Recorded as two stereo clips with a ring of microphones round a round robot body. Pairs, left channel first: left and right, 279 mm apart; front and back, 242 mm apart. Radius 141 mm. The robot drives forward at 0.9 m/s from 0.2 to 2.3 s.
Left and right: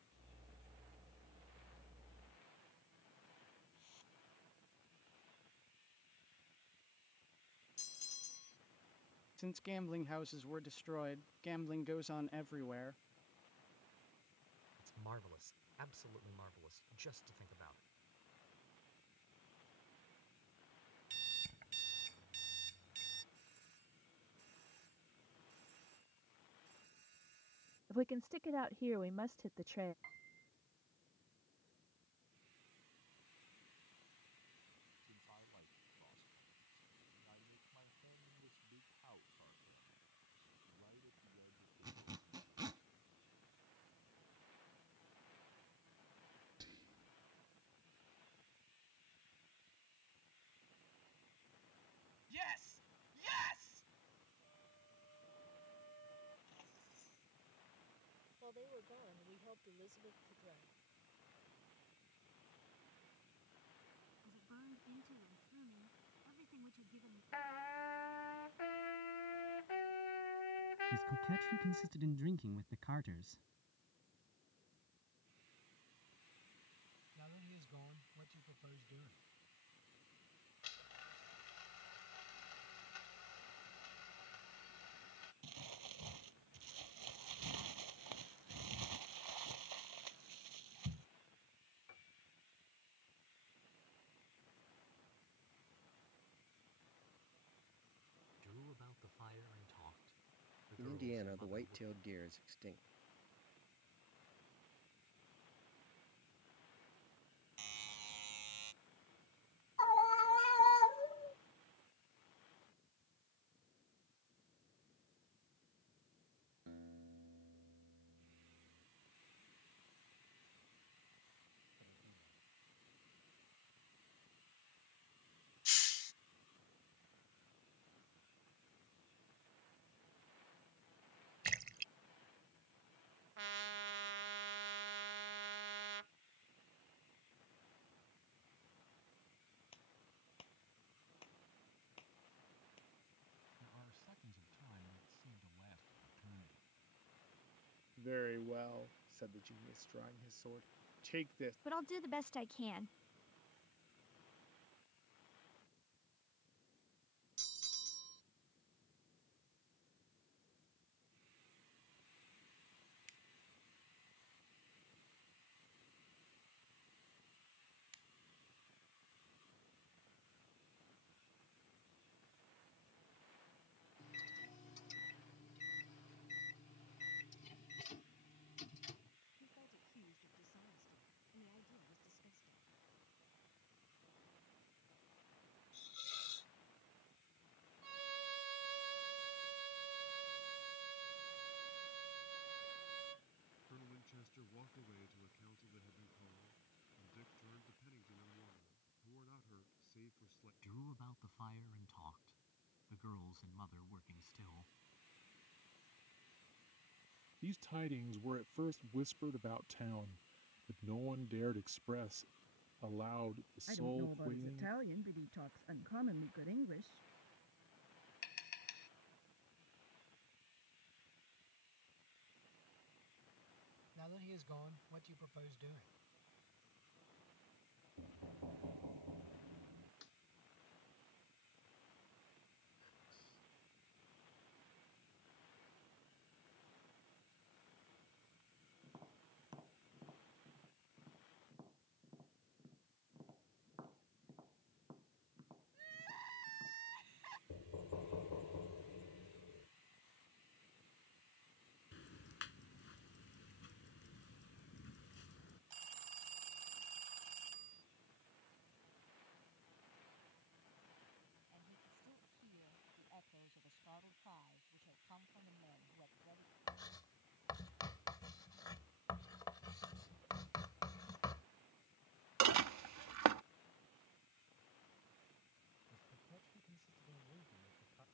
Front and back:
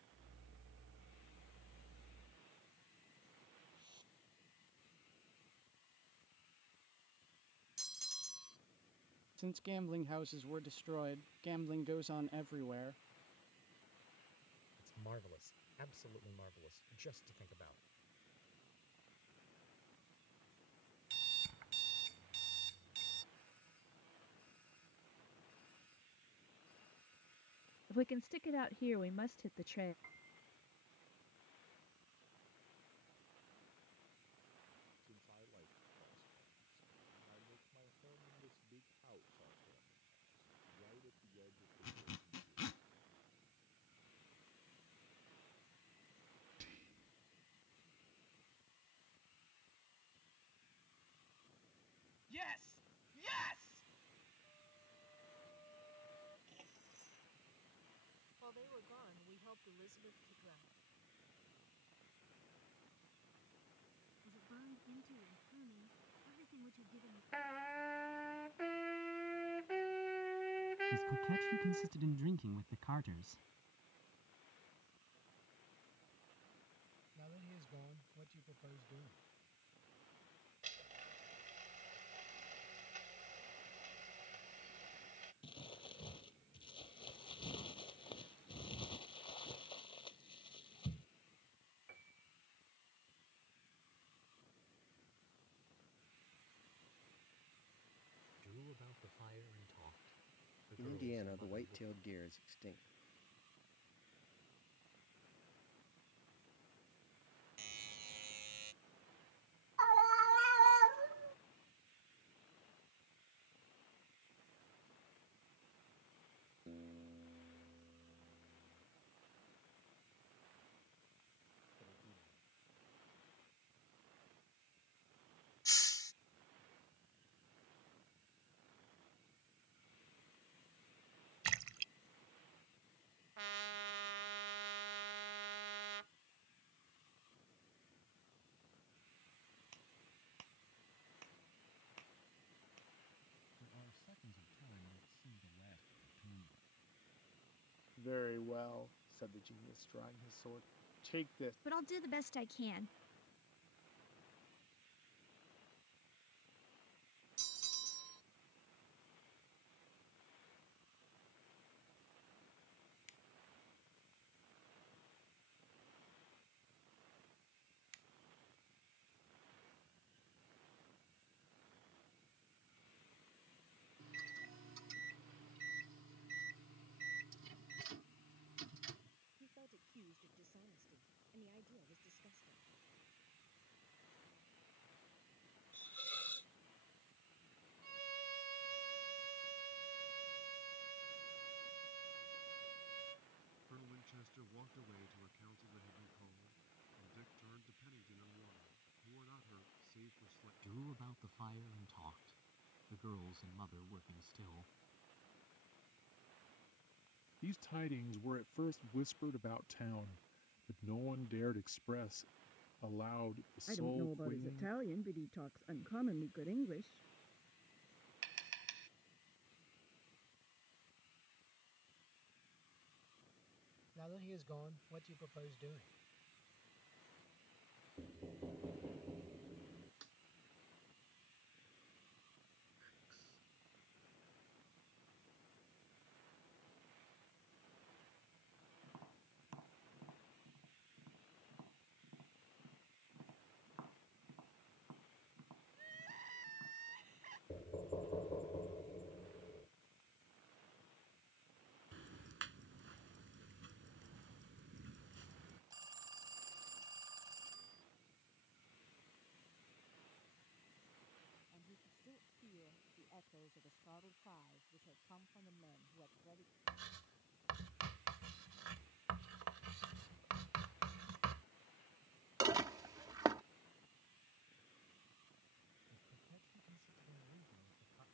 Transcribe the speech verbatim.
Since gambling houses were destroyed, gambling goes on everywhere. It's marvelous. Absolutely marvelous. Just to think about. If we can stick it out here, we must hit the trail. Since I like cats, I make my home in this big house I own, right at the edge of the woods. Yes! Yes! While they were gone, we helped Elizabeth to drown. As it burned into and through me, everything which had given me... His coquetry consisted in drinking with the Carters. Now that he is gone, what do you propose doing? Drew about the fire and talked. The In Indiana, the white-tailed deer is extinct. Very well, said the genius, drawing his sword. Take this. But I'll do the best I can. Accused of dishonesty, and the idea was disgusting. Colonel Winchester walked away to her council that had been called, and Dick turned to Pennington and Warner, who were not hurt, save for slight... Drew about the fire and talked, the girls and mother working still. These tidings were at first whispered about town, but no one dared express aloud the soul-queening... I don't know about his Italian, but he talks uncommonly good English. Now that he is gone, what do you propose doing? And he could still hear the echoes of the startled cries which had come from the men who had fled. His coquetry consisted in drinking with the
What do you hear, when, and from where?
3.7 s a whoosh: 110° left
7.8 s a bell: 95° left
9.4 s a man speaking: 175° left
14.8 s a man speaking: 60° right
21.1 s an alarm clock: 155° right
23.3 s a doorbell: 85° right
27.9 s a woman speaking: 15° right
30.0 s a piano: 100° right
35.0 s a man speaking: 120° right
41.8 s a zipper: 15° right
46.6 s whispering: 155° right
52.3 s a shout: 85° right
54.4 s a flute: 80° right
56.5 s keys jangling: 120° left
58.4 s a woman speaking: 155° right
64.2 s a woman speaking: 130° right
67.3 s a trumpet: 90° left
70.9 s a man speaking: 140° right
77.2 s a man speaking: 120° right
80.6 s a blender: 125° left
85.4 s crumpling: 75° right
91.9 s a piano: 135° left
98.4 s a man speaking: 125° right
100.8 s a man speaking: 45° right
107.6 s a buzzer: 120° right
109.8 s a scream: 160° left
116.7 s a guitar: 110° right
121.8 s a man speaking: 80° right
125.7 s a hiss: 80° left
131.4 s a splash: 150° right
133.4 s a trumpet: 135° right
139.7 s a clap: 160° left
143.6 s a man speaking: 60° right
148.0 s a man speaking: 55° right
151.7 s a woman speaking: 5° left
157.4 s a bell: 140° right
163.1 s a finger snap: 45° right
167.9 s a finger snap: 160° right
174.0 s a microwave: 155° left
179.4 s a woman speaking: 130° left
185.7 s a hiss: 80° left
187.8 s a violin: 130° right
193.7 s a man speaking: 145° left
200.6 s a man speaking: 110° left
207.4 s a man speaking: 40° right
213.7 s a woman speaking: 90° right
218.2 s tapping: 145° left
223.9 s a man speaking: 90° right
228.0 s knocking: 95° right
230.0 s a snare drum: 140° left
232.8 s whispering: 165° left
238.8 s tapping: 165° right
245.7 s crying: 115° right
247.5 s knocking: 65° left
251.9 s ticking: 140° left
255.7 s a phone ringing: 100° right
261.5 s a woman speaking: 80° right
266.7 s writing: 165° left
272.4 s dishes clattering: 105° right
275.9 s a man speaking: straight behind